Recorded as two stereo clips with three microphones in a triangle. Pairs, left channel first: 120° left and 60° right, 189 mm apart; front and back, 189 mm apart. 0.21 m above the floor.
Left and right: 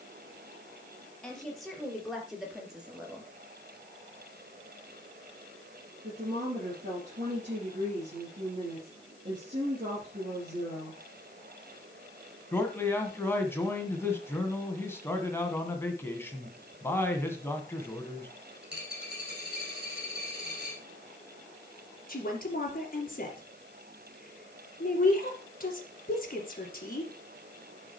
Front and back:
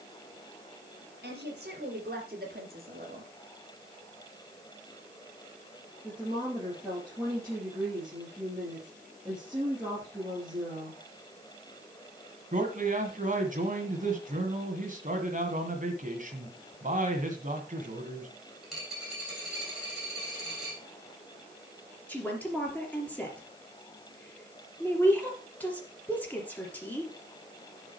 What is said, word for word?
And he had certainly neglected the princess a little. The thermometer fell twenty-two degrees in a few minutes and soon dropped below zero. Shortly after I joined this journal, he started out on a vacation by his doctor's orders. She went to Martha and said, "May we have just biscuits for tea?"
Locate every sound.
1.2 s a woman speaking: 155° right, 4 m; by 3.3 s 140° right, 3 m
6.0 s a woman speaking: 105° right, 5 m
12.5 s a man speaking: 165° right, 2.0 m
18.6 s a dropped coin: 90° right, 4.5 m
22.1 s a woman speaking: 80° left, 3.5 m